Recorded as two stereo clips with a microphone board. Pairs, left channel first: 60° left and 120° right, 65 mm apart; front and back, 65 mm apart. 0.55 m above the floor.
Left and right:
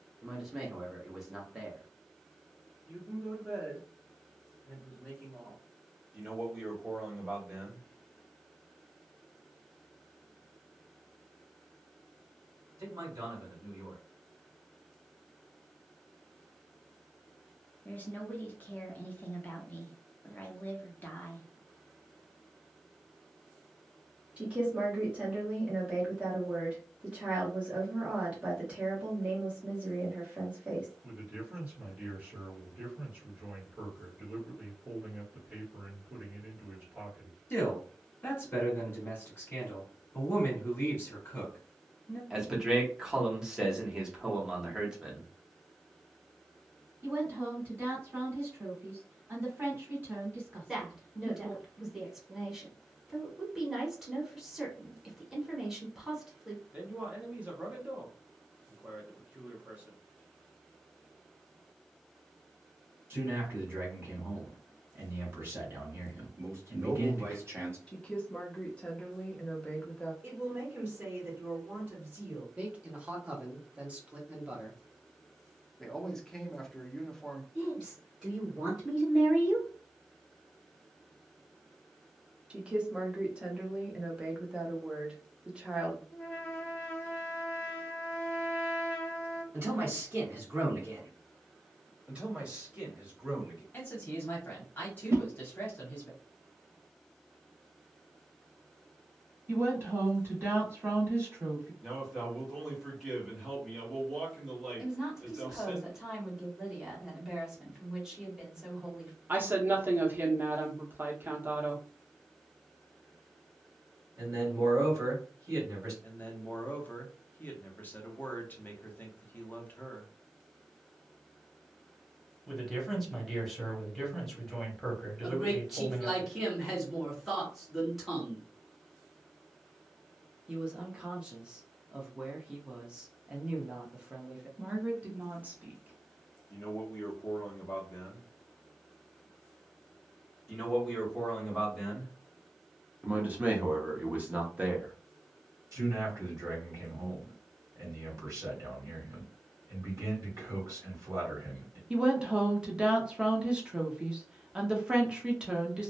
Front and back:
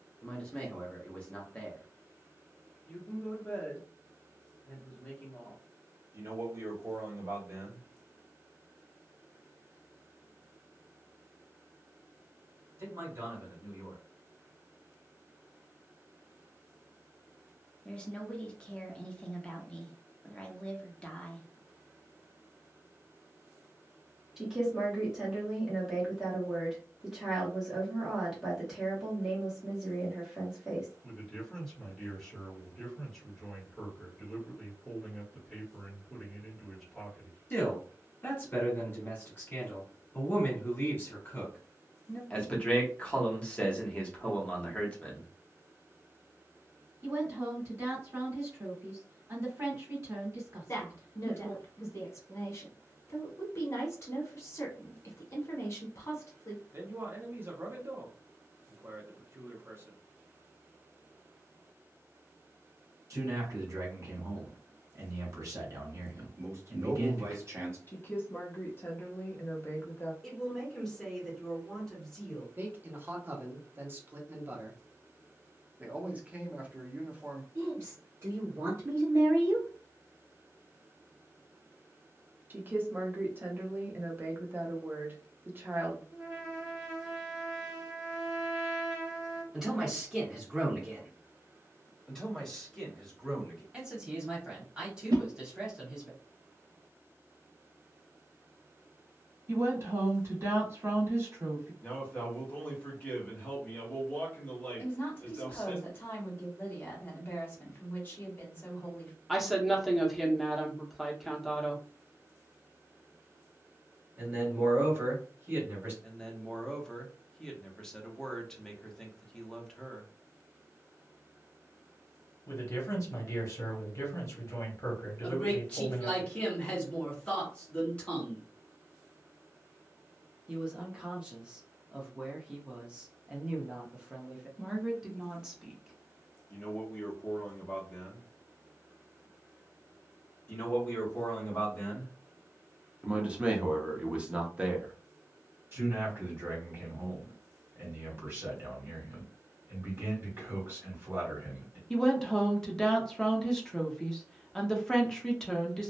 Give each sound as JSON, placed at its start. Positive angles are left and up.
{"t": 0.2, "sound": "a man speaking", "azimuth_deg": -45, "distance_m": 0.7}
{"t": 2.9, "sound": "a woman speaking", "azimuth_deg": -40, "distance_m": 1.0}
{"t": 6.1, "sound": "a man speaking", "azimuth_deg": 180, "distance_m": 1.4}
{"t": 12.8, "sound": "a man speaking", "azimuth_deg": -140, "distance_m": 1.5}
{"t": 17.9, "sound": "a woman speaking", "azimuth_deg": 55, "distance_m": 0.6}
{"t": 24.4, "sound": "a woman speaking", "azimuth_deg": -120, "distance_m": 0.9}
{"t": 31.0, "sound": "a man speaking", "azimuth_deg": -90, "distance_m": 1.2}
{"t": 37.5, "sound": "a man speaking", "azimuth_deg": 35, "distance_m": 1.5}
{"t": 42.3, "sound": "a man speaking", "azimuth_deg": -50, "distance_m": 0.9}
{"t": 47.0, "sound": "a woman speaking", "azimuth_deg": -165, "distance_m": 1.7}
{"t": 50.7, "sound": "a woman speaking", "azimuth_deg": -35, "distance_m": 1.2}
{"t": 56.7, "sound": "a man speaking", "azimuth_deg": -175, "distance_m": 0.7}
{"t": 63.1, "sound": "a man speaking", "azimuth_deg": -170, "distance_m": 1.5}
{"t": 66.4, "sound": "a man speaking", "azimuth_deg": -155, "distance_m": 1.1}
{"t": 67.9, "sound": "a woman speaking", "azimuth_deg": 5, "distance_m": 0.7}
{"t": 70.2, "sound": "a woman speaking", "azimuth_deg": -85, "distance_m": 1.0}
{"t": 72.6, "sound": "a man speaking", "azimuth_deg": -170, "distance_m": 0.8}
{"t": 75.8, "sound": "a man speaking", "azimuth_deg": 140, "distance_m": 0.7}
{"t": 77.5, "sound": "a woman speaking", "azimuth_deg": 165, "distance_m": 0.9}
{"t": 82.5, "sound": "a woman speaking", "azimuth_deg": 180, "distance_m": 0.7}
{"t": 86.1, "sound": "a trumpet", "azimuth_deg": 115, "distance_m": 1.3}
{"t": 89.5, "sound": "a man speaking", "azimuth_deg": -100, "distance_m": 1.3}
{"t": 92.1, "sound": "a man speaking", "azimuth_deg": -75, "distance_m": 1.4}
{"t": 93.7, "sound": "a man speaking", "azimuth_deg": 110, "distance_m": 1.0}
{"t": 95.1, "sound": "a whoosh", "azimuth_deg": -170, "distance_m": 0.6}
{"t": 99.5, "sound": "a woman speaking", "azimuth_deg": -160, "distance_m": 1.6}
{"t": 101.8, "sound": "a man speaking", "azimuth_deg": -35, "distance_m": 1.4}
{"t": 104.8, "sound": "a woman speaking", "azimuth_deg": -40, "distance_m": 1.1}
{"t": 109.3, "sound": "a woman speaking", "azimuth_deg": -90, "distance_m": 0.8}
{"t": 114.2, "sound": "a man speaking", "azimuth_deg": -125, "distance_m": 1.8}
{"t": 116.0, "sound": "a man speaking", "azimuth_deg": 75, "distance_m": 0.6}
{"t": 122.5, "sound": "a man speaking", "azimuth_deg": -25, "distance_m": 1.3}
{"t": 125.2, "sound": "a man speaking", "azimuth_deg": -35, "distance_m": 1.3}
{"t": 130.5, "sound": "a man speaking", "azimuth_deg": -155, "distance_m": 0.6}
{"t": 134.6, "sound": "a woman speaking", "azimuth_deg": -120, "distance_m": 0.7}
{"t": 136.5, "sound": "a man speaking", "azimuth_deg": 40, "distance_m": 0.8}
{"t": 140.5, "sound": "a man speaking", "azimuth_deg": -40, "distance_m": 1.3}
{"t": 143.0, "sound": "a man speaking", "azimuth_deg": -140, "distance_m": 0.7}
{"t": 145.7, "sound": "a man speaking", "azimuth_deg": -135, "distance_m": 1.7}
{"t": 151.9, "sound": "a woman speaking", "azimuth_deg": -70, "distance_m": 0.6}